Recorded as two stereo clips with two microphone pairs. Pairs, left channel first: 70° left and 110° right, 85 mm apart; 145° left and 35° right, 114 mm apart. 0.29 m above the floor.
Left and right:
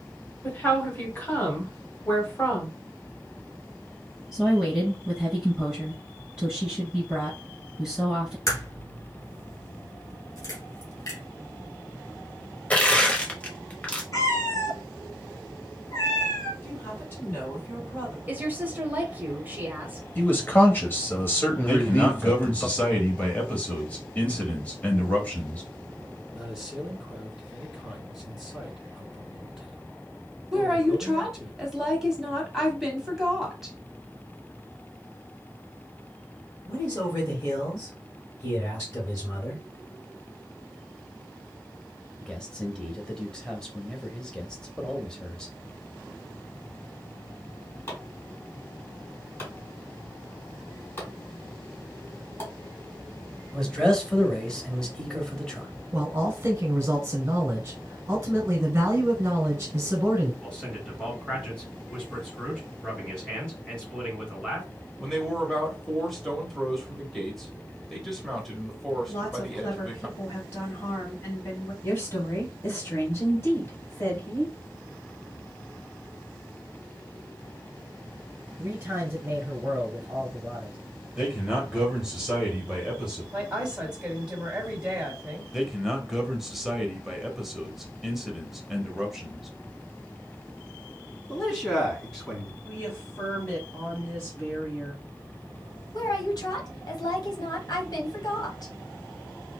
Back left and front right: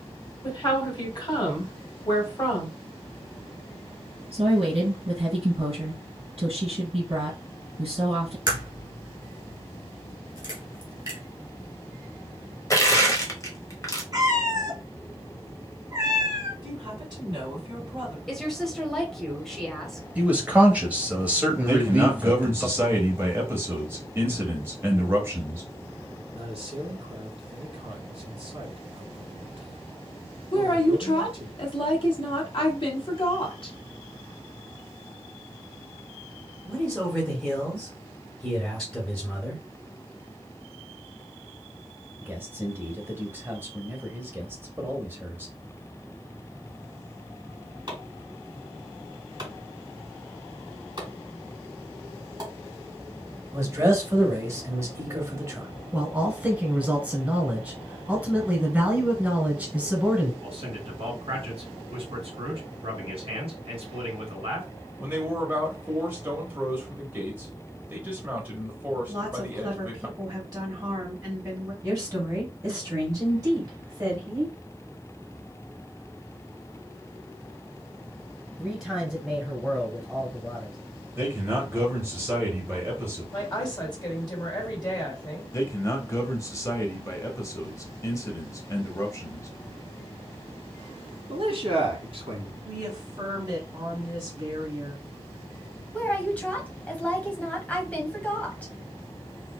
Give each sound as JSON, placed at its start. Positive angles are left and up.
{"t": 0.4, "sound": "a woman speaking", "azimuth_deg": 120, "distance_m": 1.4}
{"t": 4.3, "sound": "a woman speaking", "azimuth_deg": -30, "distance_m": 2.0}
{"t": 8.5, "sound": "a crack", "azimuth_deg": 20, "distance_m": 1.9}
{"t": 12.7, "sound": "crushing", "azimuth_deg": 130, "distance_m": 1.0}
{"t": 14.1, "sound": "a cat meowing", "azimuth_deg": 20, "distance_m": 1.0}
{"t": 16.6, "sound": "a woman speaking", "azimuth_deg": 5, "distance_m": 2.5}
{"t": 18.3, "sound": "a woman speaking", "azimuth_deg": -130, "distance_m": 1.0}
{"t": 20.1, "sound": "a man speaking", "azimuth_deg": 30, "distance_m": 1.1}
{"t": 21.7, "sound": "a man speaking", "azimuth_deg": 10, "distance_m": 1.3}
{"t": 26.3, "sound": "a man speaking", "azimuth_deg": -20, "distance_m": 2.5}
{"t": 30.5, "sound": "a woman speaking", "azimuth_deg": 170, "distance_m": 1.5}
{"t": 36.6, "sound": "a man speaking", "azimuth_deg": 55, "distance_m": 1.6}
{"t": 42.2, "sound": "a man speaking", "azimuth_deg": 0, "distance_m": 1.0}
{"t": 47.9, "sound": "chopping", "azimuth_deg": 10, "distance_m": 3.0}
{"t": 53.5, "sound": "a man speaking", "azimuth_deg": -5, "distance_m": 1.1}
{"t": 55.9, "sound": "a man speaking", "azimuth_deg": -100, "distance_m": 1.3}
{"t": 60.4, "sound": "a man speaking", "azimuth_deg": -10, "distance_m": 2.5}
{"t": 65.0, "sound": "a man speaking", "azimuth_deg": -15, "distance_m": 1.0}
{"t": 69.1, "sound": "a woman speaking", "azimuth_deg": 15, "distance_m": 2.5}
{"t": 71.8, "sound": "a woman speaking", "azimuth_deg": 15, "distance_m": 2.0}
{"t": 78.6, "sound": "a man speaking", "azimuth_deg": -120, "distance_m": 1.3}
{"t": 81.2, "sound": "a man speaking", "azimuth_deg": -45, "distance_m": 1.4}
{"t": 83.3, "sound": "a woman speaking", "azimuth_deg": 180, "distance_m": 2.0}
{"t": 85.5, "sound": "a man speaking", "azimuth_deg": 170, "distance_m": 0.9}
{"t": 91.3, "sound": "a man speaking", "azimuth_deg": -20, "distance_m": 2.5}
{"t": 92.6, "sound": "a woman speaking", "azimuth_deg": 10, "distance_m": 1.9}
{"t": 95.9, "sound": "a woman speaking", "azimuth_deg": 65, "distance_m": 1.3}